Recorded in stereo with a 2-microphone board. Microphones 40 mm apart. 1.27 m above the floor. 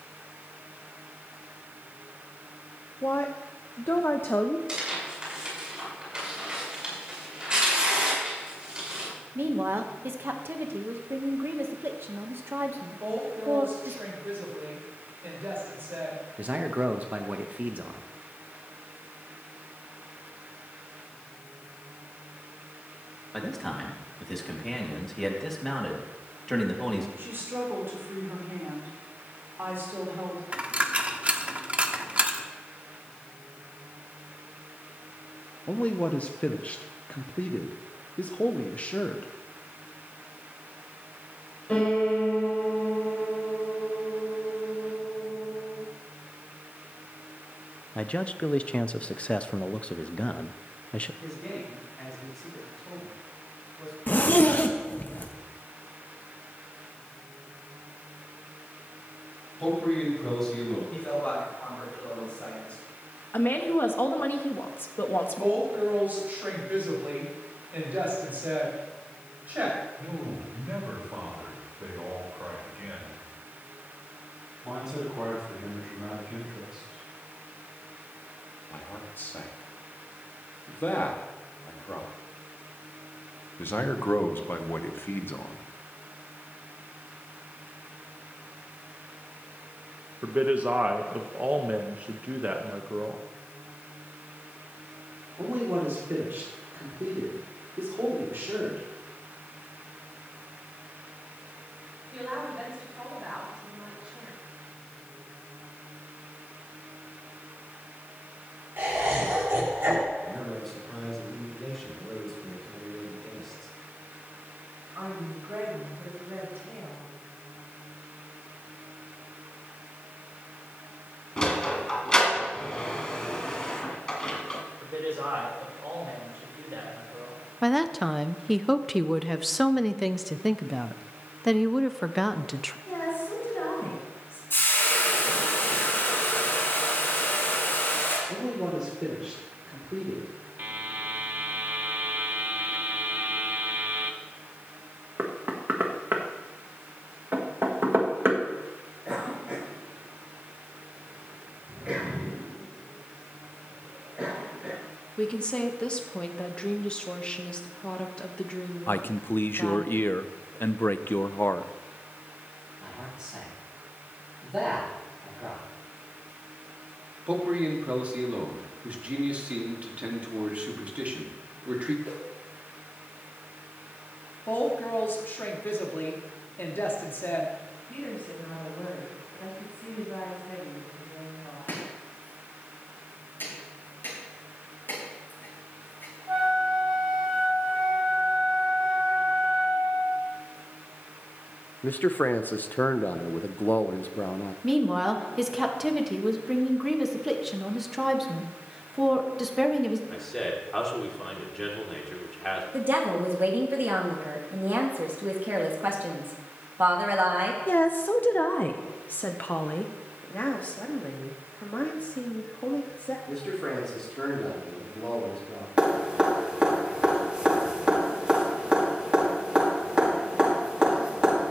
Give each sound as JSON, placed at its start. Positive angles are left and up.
{"t": 3.0, "sound": "a woman speaking", "side_deg": 70, "distance_m": 0.7}
{"t": 4.7, "sound": "tearing paper", "side_deg": -25, "distance_m": 6.0}
{"t": 9.3, "sound": "a woman speaking", "side_deg": -75, "distance_m": 1.4}
{"t": 13.0, "sound": "a woman speaking", "side_deg": -70, "distance_m": 5.5}
{"t": 16.4, "sound": "a man speaking", "side_deg": -45, "distance_m": 0.9}
{"t": 23.3, "sound": "a man speaking", "side_deg": 10, "distance_m": 2.5}
{"t": 27.2, "sound": "a woman speaking", "side_deg": -75, "distance_m": 4.5}
{"t": 30.5, "sound": "a dropped coin", "side_deg": -35, "distance_m": 1.0}
{"t": 35.7, "sound": "a man speaking", "side_deg": 35, "distance_m": 0.8}
{"t": 41.7, "sound": "a piano", "side_deg": 30, "distance_m": 7.0}
{"t": 48.0, "sound": "a man speaking", "side_deg": 30, "distance_m": 0.6}
{"t": 51.2, "sound": "a man speaking", "side_deg": 5, "distance_m": 7.5}
{"t": 54.1, "sound": "a zipper", "side_deg": 55, "distance_m": 1.1}
{"t": 59.6, "sound": "a man speaking", "side_deg": 15, "distance_m": 7.0}
{"t": 60.9, "sound": "a man speaking", "side_deg": 30, "distance_m": 7.5}
{"t": 63.3, "sound": "a woman speaking", "side_deg": 70, "distance_m": 1.4}
{"t": 65.4, "sound": "a woman speaking", "side_deg": -55, "distance_m": 6.5}
{"t": 70.0, "sound": "a man speaking", "side_deg": -35, "distance_m": 5.0}
{"t": 74.6, "sound": "a man speaking", "side_deg": -20, "distance_m": 8.0}
{"t": 78.7, "sound": "a man speaking", "side_deg": 60, "distance_m": 2.5}
{"t": 83.6, "sound": "a man speaking", "side_deg": 65, "distance_m": 1.2}
{"t": 90.2, "sound": "a man speaking", "side_deg": -45, "distance_m": 0.9}
{"t": 95.4, "sound": "a man speaking", "side_deg": -80, "distance_m": 3.0}
{"t": 102.1, "sound": "a woman speaking", "side_deg": -30, "distance_m": 6.5}
{"t": 108.8, "sound": "laughter", "side_deg": -65, "distance_m": 7.0}
{"t": 110.2, "sound": "a man speaking", "side_deg": 5, "distance_m": 6.0}
{"t": 115.0, "sound": "a woman speaking", "side_deg": -80, "distance_m": 8.0}
{"t": 121.4, "sound": "a sliding door", "side_deg": 20, "distance_m": 2.5}
{"t": 124.8, "sound": "a man speaking", "side_deg": -80, "distance_m": 5.0}
{"t": 127.6, "sound": "a woman speaking", "side_deg": 0, "distance_m": 0.6}
{"t": 132.9, "sound": "a woman speaking", "side_deg": 85, "distance_m": 7.0}
{"t": 134.5, "sound": "frying", "side_deg": 75, "distance_m": 3.5}
{"t": 138.3, "sound": "a man speaking", "side_deg": -20, "distance_m": 3.5}
{"t": 140.6, "sound": "a buzzer", "side_deg": -55, "distance_m": 1.1}
{"t": 145.2, "sound": "knocking", "side_deg": -65, "distance_m": 1.5}
{"t": 149.1, "sound": "a cough", "side_deg": -30, "distance_m": 7.0}
{"t": 155.2, "sound": "a woman speaking", "side_deg": 25, "distance_m": 1.4}
{"t": 158.9, "sound": "a man speaking", "side_deg": 65, "distance_m": 0.6}
{"t": 162.8, "sound": "a man speaking", "side_deg": -25, "distance_m": 8.5}
{"t": 167.3, "sound": "a man speaking", "side_deg": -40, "distance_m": 2.5}
{"t": 172.1, "sound": "a whoosh", "side_deg": -35, "distance_m": 8.0}
{"t": 174.5, "sound": "a woman speaking", "side_deg": 70, "distance_m": 2.5}
{"t": 177.9, "sound": "a woman speaking", "side_deg": 50, "distance_m": 4.5}
{"t": 181.7, "sound": "chopping", "side_deg": 55, "distance_m": 7.0}
{"t": 186.3, "sound": "a flute", "side_deg": -55, "distance_m": 8.0}
{"t": 191.8, "sound": "a man speaking", "side_deg": 55, "distance_m": 0.8}
{"t": 194.6, "sound": "a woman speaking", "side_deg": -5, "distance_m": 1.8}
{"t": 200.1, "sound": "a man speaking", "side_deg": 10, "distance_m": 3.0}
{"t": 202.7, "sound": "a woman speaking", "side_deg": -60, "distance_m": 2.5}
{"t": 207.7, "sound": "a woman speaking", "side_deg": 55, "distance_m": 1.0}
{"t": 210.2, "sound": "a woman speaking", "side_deg": 45, "distance_m": 2.0}
{"t": 213.3, "sound": "a man speaking", "side_deg": 15, "distance_m": 3.5}
{"t": 215.8, "sound": "dripping", "side_deg": -25, "distance_m": 6.5}